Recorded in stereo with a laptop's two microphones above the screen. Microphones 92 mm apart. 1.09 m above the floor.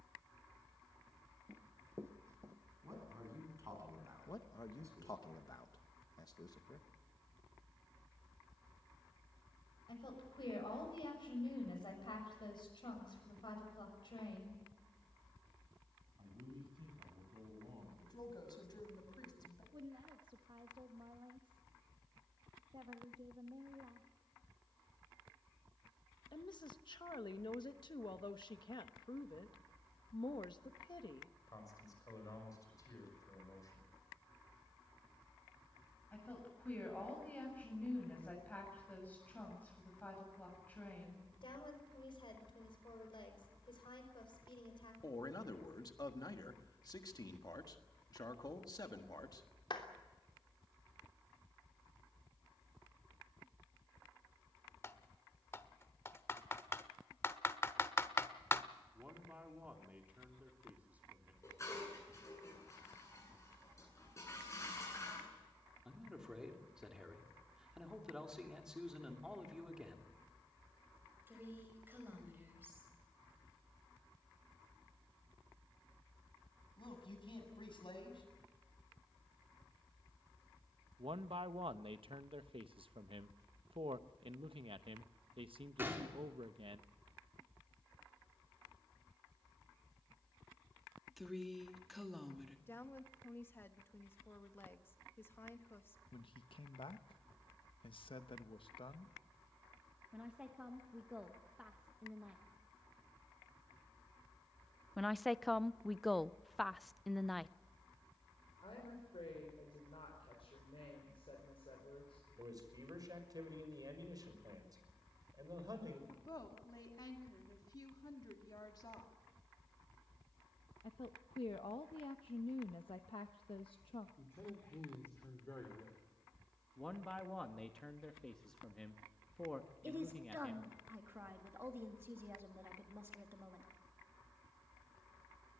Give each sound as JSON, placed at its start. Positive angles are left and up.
{"t": 1.5, "sound": "running footsteps", "side_deg": -15, "distance_m": 2.5}
{"t": 2.8, "sound": "a man speaking", "side_deg": -35, "distance_m": 9.0}
{"t": 4.3, "sound": "a man speaking", "side_deg": 45, "distance_m": 1.2}
{"t": 9.9, "sound": "a woman speaking", "side_deg": 55, "distance_m": 7.0}
{"t": 16.2, "sound": "a man speaking", "side_deg": -60, "distance_m": 8.5}
{"t": 18.0, "sound": "a woman speaking", "side_deg": 50, "distance_m": 6.0}
{"t": 19.7, "sound": "a woman speaking", "side_deg": -60, "distance_m": 1.1}
{"t": 26.3, "sound": "a woman speaking", "side_deg": 55, "distance_m": 1.0}
{"t": 31.5, "sound": "a man speaking", "side_deg": 40, "distance_m": 5.5}
{"t": 36.1, "sound": "a woman speaking", "side_deg": 20, "distance_m": 7.5}
{"t": 41.4, "sound": "a woman speaking", "side_deg": 60, "distance_m": 5.5}
{"t": 45.0, "sound": "a man speaking", "side_deg": 45, "distance_m": 1.6}
{"t": 49.7, "sound": "a clap", "side_deg": 60, "distance_m": 3.0}
{"t": 54.8, "sound": "typing on a keyboard", "side_deg": 30, "distance_m": 1.1}
{"t": 58.9, "sound": "a man speaking", "side_deg": -15, "distance_m": 3.5}
{"t": 61.4, "sound": "dishes clattering", "side_deg": 35, "distance_m": 9.0}
{"t": 65.8, "sound": "a man speaking", "side_deg": -10, "distance_m": 2.5}
{"t": 71.3, "sound": "a woman speaking", "side_deg": -25, "distance_m": 5.5}
{"t": 76.8, "sound": "a man speaking", "side_deg": 65, "distance_m": 8.0}
{"t": 81.0, "sound": "a man speaking", "side_deg": -75, "distance_m": 0.8}
{"t": 85.8, "sound": "a gunshot", "side_deg": -25, "distance_m": 3.0}
{"t": 91.2, "sound": "a woman speaking", "side_deg": 0, "distance_m": 2.0}
{"t": 92.7, "sound": "a woman speaking", "side_deg": 25, "distance_m": 1.8}
{"t": 96.1, "sound": "a man speaking", "side_deg": 70, "distance_m": 1.2}
{"t": 100.1, "sound": "a woman speaking", "side_deg": -15, "distance_m": 1.2}
{"t": 105.0, "sound": "a woman speaking", "side_deg": 0, "distance_m": 0.5}
{"t": 108.6, "sound": "a woman speaking", "side_deg": 75, "distance_m": 4.5}
{"t": 112.4, "sound": "a man speaking", "side_deg": -45, "distance_m": 5.5}
{"t": 116.1, "sound": "a woman speaking", "side_deg": 45, "distance_m": 2.5}
{"t": 120.8, "sound": "a woman speaking", "side_deg": 75, "distance_m": 0.9}
{"t": 124.2, "sound": "a man speaking", "side_deg": 25, "distance_m": 3.5}
{"t": 126.8, "sound": "a man speaking", "side_deg": 10, "distance_m": 1.6}
{"t": 129.8, "sound": "a woman speaking", "side_deg": -25, "distance_m": 2.0}